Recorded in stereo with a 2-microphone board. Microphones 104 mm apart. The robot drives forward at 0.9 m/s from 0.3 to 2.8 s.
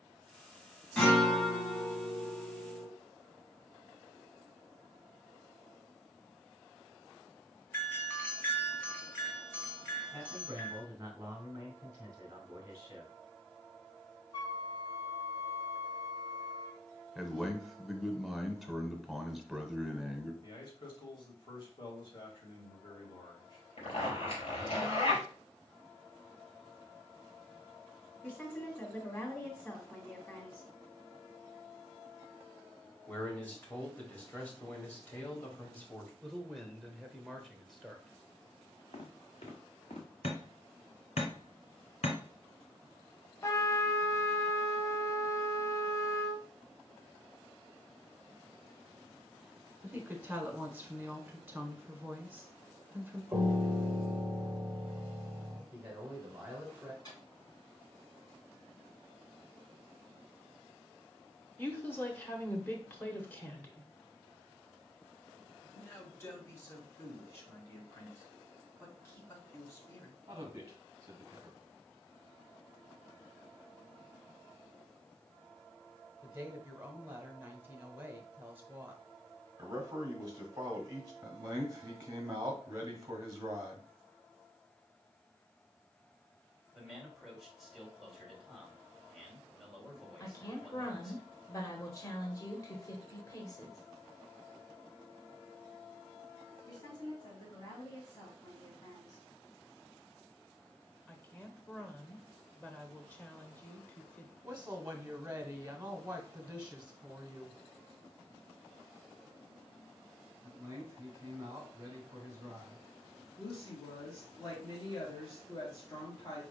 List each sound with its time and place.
0.9 s a guitar: 10° left (ahead or behind), 3.5 m
7.7 s a doorbell: 20° left (ahead or behind), 1.3 m
10.1 s a man speaking: 30° right (ahead or behind), 2.5 m
14.3 s a flute: 40° left (ahead or behind), 0.6 m
17.1 s a man speaking: centre (ahead or behind), 0.8 m
20.4 s a man speaking: 45° left (ahead or behind), 1.5 m
23.8 s a zipper: 60° left (ahead or behind), 3.5 m
28.2 s a woman speaking: 15° left (ahead or behind), 1.4 m
33.1 s a man speaking: 15° left (ahead or behind), 1.5 m
36.2 s a man speaking: centre (ahead or behind), 1.0 m
38.9 s footsteps: 80° left, 1.8 m; by 40.1 s 65° left (ahead or behind), 2.0 m
40.2 s hammering: 75° left (ahead or behind), 1.6 m
43.4 s a trumpet: 25° left (ahead or behind), 0.7 m
49.8 s a woman speaking: 15° right (ahead or behind), 1.0 m
53.3 s a piano: 25° right (ahead or behind), 0.6 m
55.7 s a man speaking: 20° right (ahead or behind), 1.2 m
57.0 s a microwave: 35° left (ahead or behind), 2.5 m
61.6 s a woman speaking: 20° left (ahead or behind), 1.0 m
65.6 s a man speaking: 25° left (ahead or behind), 1.8 m
70.3 s a man speaking: 35° right (ahead or behind), 1.7 m
76.2 s a woman speaking: 20° right (ahead or behind), 0.9 m
79.6 s a man speaking: 30° right (ahead or behind), 1.4 m
81.2 s a man speaking: 30° right (ahead or behind), 1.5 m
86.7 s a man speaking: 5° right (ahead or behind), 1.9 m
90.2 s a woman speaking: 30° left (ahead or behind), 1.1 m
96.7 s a woman speaking: 40° left (ahead or behind), 2.5 m
101.1 s a woman speaking: 15° left (ahead or behind), 0.9 m
104.4 s a woman speaking: 15° right (ahead or behind), 0.8 m
110.4 s a man speaking: 30° right (ahead or behind), 2 m
113.4 s a woman speaking: 45° left (ahead or behind), 2 m